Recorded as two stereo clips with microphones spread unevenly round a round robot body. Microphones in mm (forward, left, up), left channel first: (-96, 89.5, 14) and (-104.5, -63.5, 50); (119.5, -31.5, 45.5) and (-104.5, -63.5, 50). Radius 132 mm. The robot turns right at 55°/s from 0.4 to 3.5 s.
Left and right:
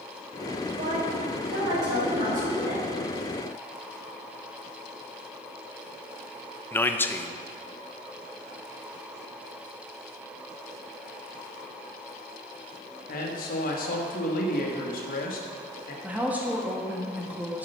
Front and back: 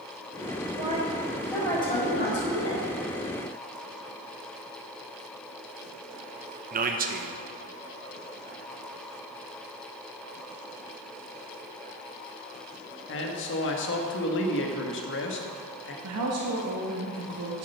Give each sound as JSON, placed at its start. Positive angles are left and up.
{"t": 0.8, "sound": "a woman speaking", "azimuth_deg": -120, "distance_m": 5.0}
{"t": 6.7, "sound": "a man speaking", "azimuth_deg": 145, "distance_m": 0.7}
{"t": 13.1, "sound": "a man speaking", "azimuth_deg": 50, "distance_m": 1.2}
{"t": 16.0, "sound": "a woman speaking", "azimuth_deg": -175, "distance_m": 1.5}